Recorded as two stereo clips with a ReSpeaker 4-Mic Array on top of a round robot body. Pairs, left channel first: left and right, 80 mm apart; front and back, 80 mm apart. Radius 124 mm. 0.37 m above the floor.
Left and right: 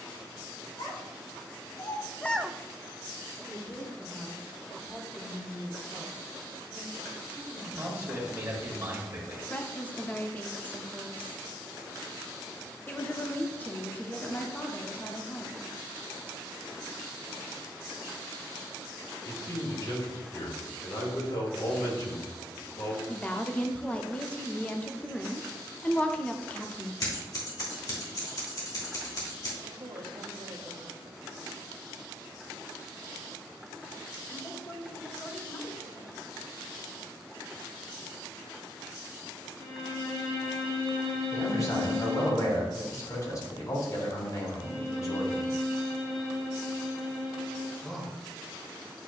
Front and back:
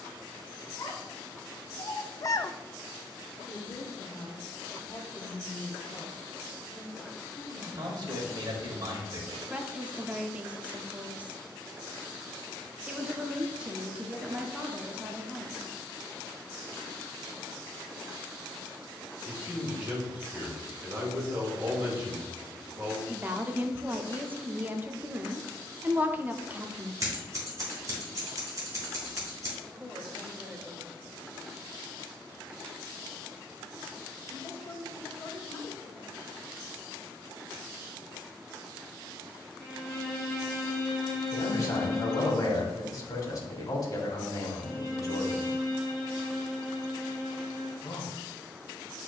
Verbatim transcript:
Breath was the very basic symbol. It was a relief to me to hear that my father was at home. It's you, gentle here, and I withheld all mention. Well, he bowed again politely as he re-entered the room, and walking up to Captain King. Are well aware that this protest will be altogether unavailing with the majority.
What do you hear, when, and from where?
0.8 s a child speaking: 50° left, 2.5 m; by 2.5 s 40° right, 0.5 m
3.5 s a woman speaking: 20° left, 1.6 m
7.7 s a man speaking: 140° right, 1.6 m
9.5 s a woman speaking: 130° left, 0.9 m
12.9 s a woman speaking: 120° left, 1.0 m
19.2 s a man speaking: 115° left, 3 m
23.1 s a woman speaking: 145° left, 0.9 m
27.0 s scissors: 130° left, 3 m
29.6 s a woman speaking: 110° right, 1.3 m
34.3 s a woman speaking: 50° left, 2 m
39.6 s a violin: 85° left, 2.5 m
41.3 s a man speaking: 45° left, 2.5 m
44.5 s a violin: 90° left, 3 m
47.8 s a man speaking: 5° left, 2 m